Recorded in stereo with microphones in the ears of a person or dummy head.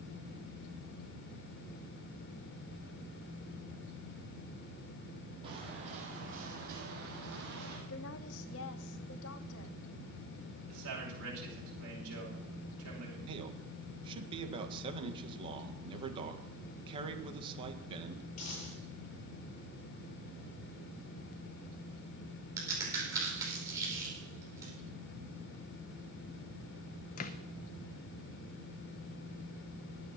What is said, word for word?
Donatus, yes, the doctor. The savage wretches, explained Joe, trembling. Nail should be about seven inches long, never dark, carried with a slight bend.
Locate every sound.
5.4 s footsteps: 30° right (ahead or behind), 3.5 m; by 7.8 s 70° right (ahead or behind), 4 m
7.9 s a woman speaking: 70° left (ahead or behind), 0.9 m
10.7 s a man speaking: 70° right (ahead or behind), 4.5 m
13.3 s a man speaking: 25° right (ahead or behind), 1.5 m
18.4 s a dropped coin: 45° left (ahead or behind), 7 m
22.6 s a crack: 15° right (ahead or behind), 5 m
27.2 s a door slam: 45° left (ahead or behind), 0.7 m